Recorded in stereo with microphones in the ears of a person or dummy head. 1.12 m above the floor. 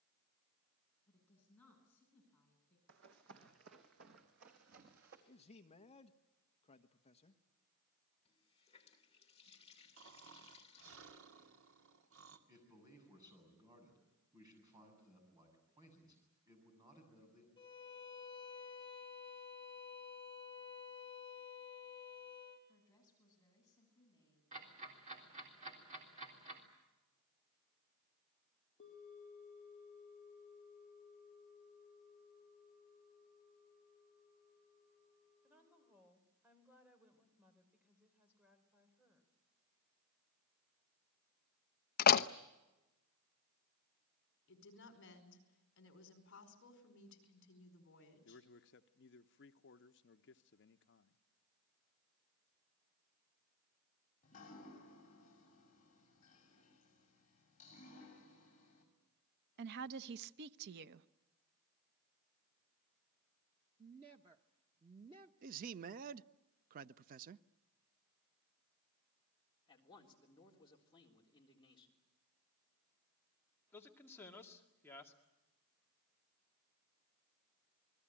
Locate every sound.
1.1 s a woman speaking: 5° left (ahead or behind), 9.5 m
2.9 s running footsteps: 70° right (ahead or behind), 3 m
5.3 s a man speaking: 30° left (ahead or behind), 1.3 m
8.2 s a running tap: 25° left (ahead or behind), 2.5 m
10.0 s snoring: 80° right, 1.9 m
12.5 s a man speaking: 25° right (ahead or behind), 7.5 m
17.6 s a violin: 20° left (ahead or behind), 2.5 m
22.7 s a woman speaking: 15° left (ahead or behind), 9 m
24.5 s ticking: 45° right (ahead or behind), 3.5 m
28.8 s a bell: 30° left (ahead or behind), 5 m
35.4 s a woman speaking: 15° right (ahead or behind), 3.5 m
42.0 s a door slam: 45° left (ahead or behind), 0.7 m
44.5 s a woman speaking: 55° left (ahead or behind), 4.5 m
48.2 s a man speaking: 60° left (ahead or behind), 1.0 m
54.2 s dripping: 35° left (ahead or behind), 5 m
59.6 s a woman speaking: 55° right (ahead or behind), 0.7 m
63.8 s a woman speaking: 20° right (ahead or behind), 0.8 m
65.4 s a man speaking: 40° right (ahead or behind), 0.6 m
69.7 s a man speaking: 20° left (ahead or behind), 3.5 m
73.7 s a man speaking: 5° left (ahead or behind), 2 m